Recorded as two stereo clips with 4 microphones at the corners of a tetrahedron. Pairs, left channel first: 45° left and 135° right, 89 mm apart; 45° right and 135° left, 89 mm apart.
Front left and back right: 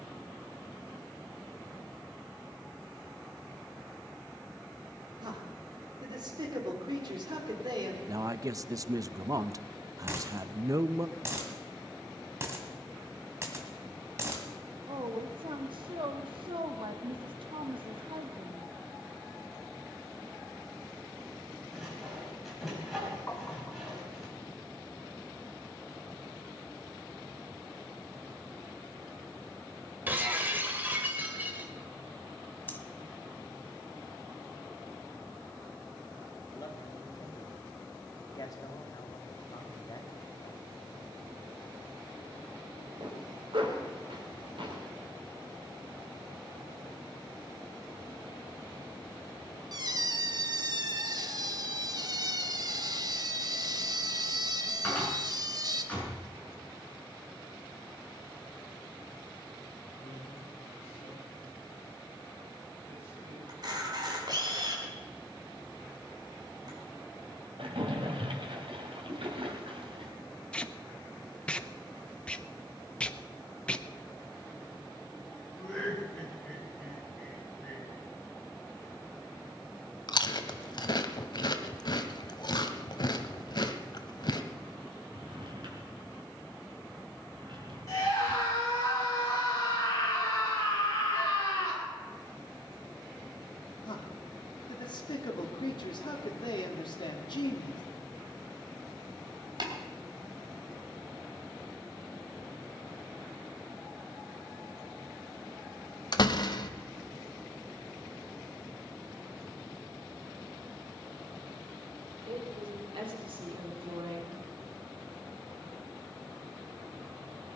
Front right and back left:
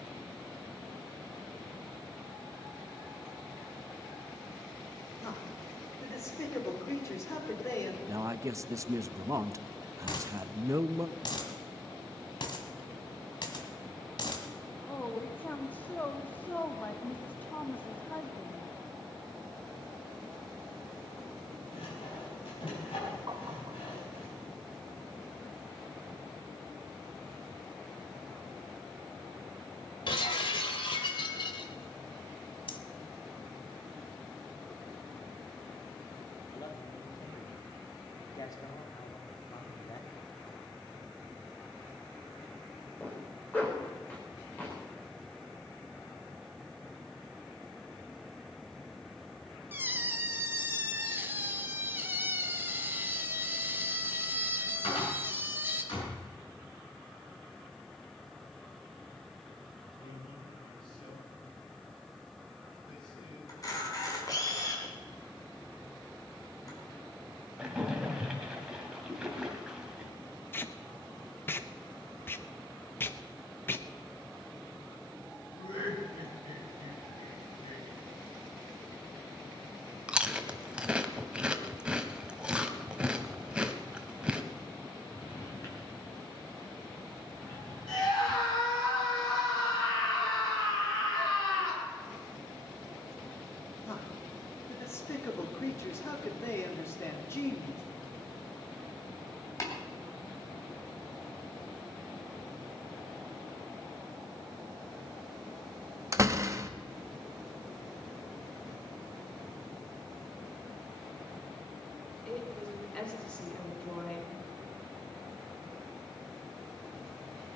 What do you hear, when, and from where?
5.2 s a man speaking: 100° right, 3 m
8.1 s a man speaking: straight behind, 0.5 m
10.1 s a dropped coin: 75° right, 2 m
14.9 s a woman speaking: 115° right, 1.5 m
21.7 s sawing: 45° right, 6 m
23.3 s tapping: 105° left, 2 m
30.1 s breaking glass: 65° right, 1.7 m
32.7 s breathing: 25° right, 1.0 m
36.5 s a man speaking: straight ahead, 1.6 m
43.0 s a zipper: 115° right, 4 m
49.7 s a squeak: 160° right, 1.2 m
54.8 s a cupboard door: 30° right, 7.5 m
60.0 s a man speaking: 15° right, 9 m
63.5 s a camera shutter: 95° right, 4 m
67.6 s a splash: 140° right, 2.5 m
70.5 s tape being pulled: 20° right, 0.7 m
75.5 s laughter: 35° right, 5 m
80.1 s chewing: 60° left, 1.1 m
85.1 s a drawer: 100° right, 4.5 m
87.9 s a scream: 10° right, 9.5 m
93.8 s a man speaking: 15° left, 2.5 m
99.6 s tapping: 100° right, 2.5 m
106.1 s a door slam: 80° left, 0.9 m
112.2 s a woman speaking: 125° right, 4 m